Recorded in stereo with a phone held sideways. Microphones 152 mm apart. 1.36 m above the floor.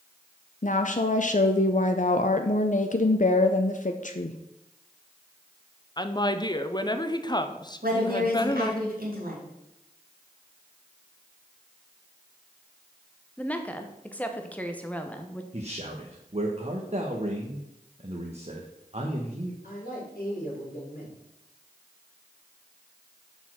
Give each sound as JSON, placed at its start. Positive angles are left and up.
{"t": 0.6, "sound": "a woman speaking", "side_deg": 60, "distance_m": 0.5}
{"t": 6.0, "sound": "a woman speaking", "side_deg": 30, "distance_m": 0.6}
{"t": 7.8, "sound": "a woman speaking", "side_deg": -80, "distance_m": 3.0}
{"t": 13.4, "sound": "a woman speaking", "side_deg": 10, "distance_m": 0.9}
{"t": 15.5, "sound": "a man speaking", "side_deg": -45, "distance_m": 1.0}
{"t": 19.6, "sound": "a man speaking", "side_deg": 75, "distance_m": 3.5}